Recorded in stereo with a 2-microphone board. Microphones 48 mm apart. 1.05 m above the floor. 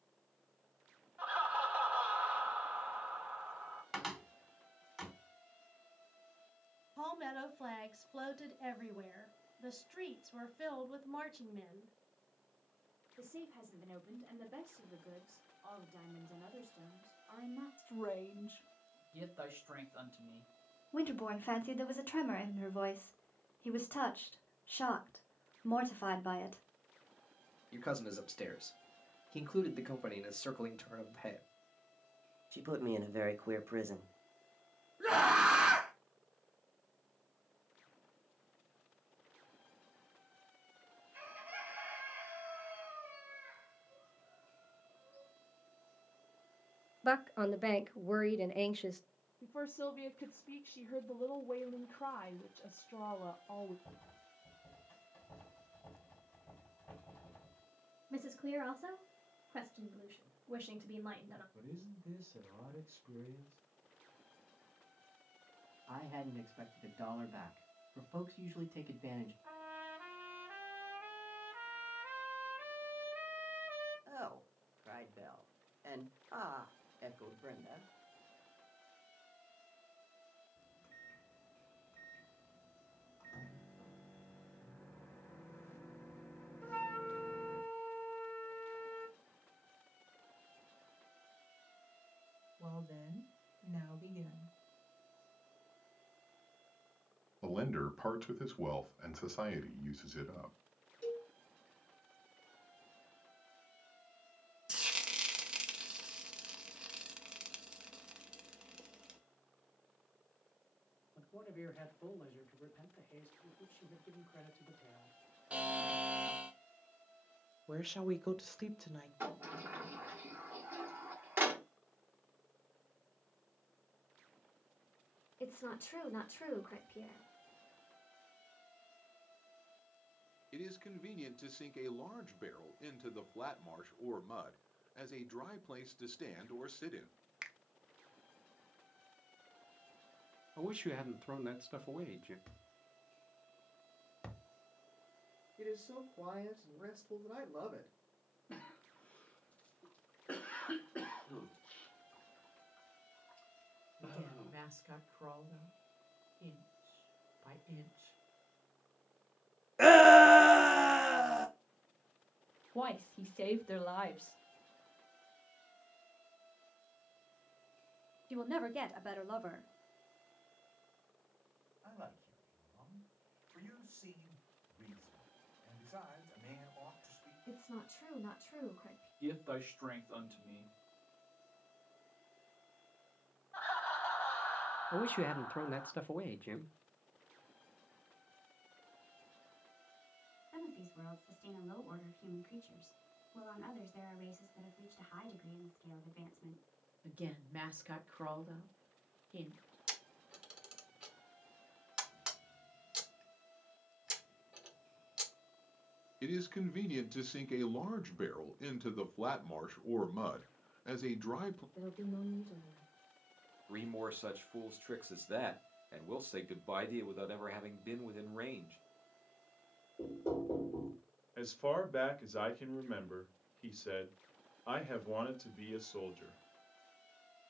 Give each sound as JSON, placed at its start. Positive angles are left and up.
{"t": 1.2, "sound": "laughter", "side_deg": -35, "distance_m": 1.4}
{"t": 3.9, "sound": "a cupboard door", "side_deg": 0, "distance_m": 1.3}
{"t": 7.0, "sound": "a woman speaking", "side_deg": 0, "distance_m": 1.1}
{"t": 13.2, "sound": "a woman speaking", "side_deg": -60, "distance_m": 1.5}
{"t": 17.8, "sound": "a man speaking", "side_deg": 45, "distance_m": 0.7}
{"t": 19.1, "sound": "a man speaking", "side_deg": -60, "distance_m": 1.3}
{"t": 20.9, "sound": "a woman speaking", "side_deg": 45, "distance_m": 0.8}
{"t": 27.7, "sound": "a man speaking", "side_deg": 15, "distance_m": 0.9}
{"t": 32.5, "sound": "a man speaking", "side_deg": -75, "distance_m": 0.7}
{"t": 35.0, "sound": "a scream", "side_deg": -20, "distance_m": 1.8}
{"t": 41.1, "sound": "a bird", "side_deg": -45, "distance_m": 1.1}
{"t": 47.0, "sound": "a woman speaking", "side_deg": 5, "distance_m": 0.5}
{"t": 49.4, "sound": "a woman speaking", "side_deg": 55, "distance_m": 0.5}
{"t": 53.9, "sound": "a rattle", "side_deg": 35, "distance_m": 2.5}
{"t": 58.1, "sound": "a woman speaking", "side_deg": -55, "distance_m": 1.2}
{"t": 61.5, "sound": "a man speaking", "side_deg": -80, "distance_m": 1.3}
{"t": 65.9, "sound": "a man speaking", "side_deg": -70, "distance_m": 1.5}
{"t": 69.4, "sound": "a trumpet", "side_deg": -50, "distance_m": 0.9}
{"t": 74.1, "sound": "a woman speaking", "side_deg": -80, "distance_m": 0.8}
{"t": 80.6, "sound": "a microwave", "side_deg": 65, "distance_m": 2.0}
{"t": 86.6, "sound": "a flute", "side_deg": 35, "distance_m": 1.2}
{"t": 92.6, "sound": "a woman speaking", "side_deg": -75, "distance_m": 1.3}
{"t": 97.4, "sound": "a man speaking", "side_deg": -10, "distance_m": 1.1}
{"t": 101.0, "sound": "a cowbell", "side_deg": 25, "distance_m": 2.5}
{"t": 104.7, "sound": "frying", "side_deg": -20, "distance_m": 0.8}
{"t": 111.2, "sound": "a man speaking", "side_deg": 40, "distance_m": 2.5}
{"t": 115.5, "sound": "a buzzer", "side_deg": -25, "distance_m": 0.6}
{"t": 117.7, "sound": "a woman speaking", "side_deg": 5, "distance_m": 0.8}
{"t": 119.2, "sound": "a sliding door", "side_deg": -55, "distance_m": 1.3}
{"t": 125.4, "sound": "a woman speaking", "side_deg": 55, "distance_m": 1.3}
{"t": 130.5, "sound": "a man speaking", "side_deg": 20, "distance_m": 0.6}
{"t": 137.4, "sound": "a finger snap", "side_deg": -15, "distance_m": 0.6}
{"t": 140.6, "sound": "a man speaking", "side_deg": -25, "distance_m": 0.7}
{"t": 142.5, "sound": "a thud", "side_deg": 20, "distance_m": 0.9}
{"t": 145.6, "sound": "a man speaking", "side_deg": -30, "distance_m": 1.7}
{"t": 148.5, "sound": "a cough", "side_deg": 30, "distance_m": 0.8}
{"t": 154.0, "sound": "a woman speaking", "side_deg": -70, "distance_m": 1.3}
{"t": 159.8, "sound": "a shout", "side_deg": -5, "distance_m": 0.7}
{"t": 162.8, "sound": "a woman speaking", "side_deg": 30, "distance_m": 0.9}
{"t": 168.3, "sound": "a woman speaking", "side_deg": -25, "distance_m": 0.7}
{"t": 171.8, "sound": "a man speaking", "side_deg": -60, "distance_m": 1.9}
{"t": 177.5, "sound": "a woman speaking", "side_deg": 60, "distance_m": 1.5}
{"t": 179.2, "sound": "a man speaking", "side_deg": -45, "distance_m": 1.7}
{"t": 183.5, "sound": "laughter", "side_deg": 50, "distance_m": 2.5}
{"t": 184.9, "sound": "a man speaking", "side_deg": 40, "distance_m": 0.6}
{"t": 190.5, "sound": "a woman speaking", "side_deg": 60, "distance_m": 2.5}
{"t": 197.0, "sound": "a woman speaking", "side_deg": -35, "distance_m": 1.0}
{"t": 199.9, "sound": "a camera shutter", "side_deg": -20, "distance_m": 1.0}
{"t": 206.2, "sound": "a man speaking", "side_deg": 20, "distance_m": 0.6}
{"t": 211.8, "sound": "a woman speaking", "side_deg": 45, "distance_m": 2.5}
{"t": 213.7, "sound": "a man speaking", "side_deg": -50, "distance_m": 0.8}
{"t": 220.0, "sound": "knocking", "side_deg": 65, "distance_m": 2.5}
{"t": 221.4, "sound": "a man speaking", "side_deg": 15, "distance_m": 1.1}